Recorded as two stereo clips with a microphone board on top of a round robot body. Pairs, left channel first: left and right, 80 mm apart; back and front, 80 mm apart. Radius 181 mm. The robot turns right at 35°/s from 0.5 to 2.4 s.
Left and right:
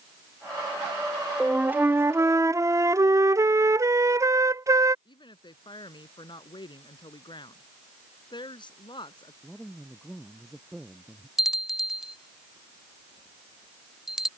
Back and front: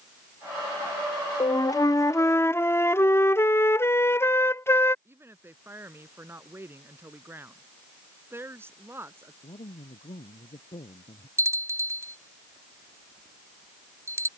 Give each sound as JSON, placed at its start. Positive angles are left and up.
{"t": 1.4, "sound": "a flute", "azimuth_deg": -165}
{"t": 5.0, "sound": "a woman speaking", "azimuth_deg": 60}
{"t": 9.4, "sound": "a man speaking", "azimuth_deg": 180}
{"t": 11.4, "sound": "a bell", "azimuth_deg": -10}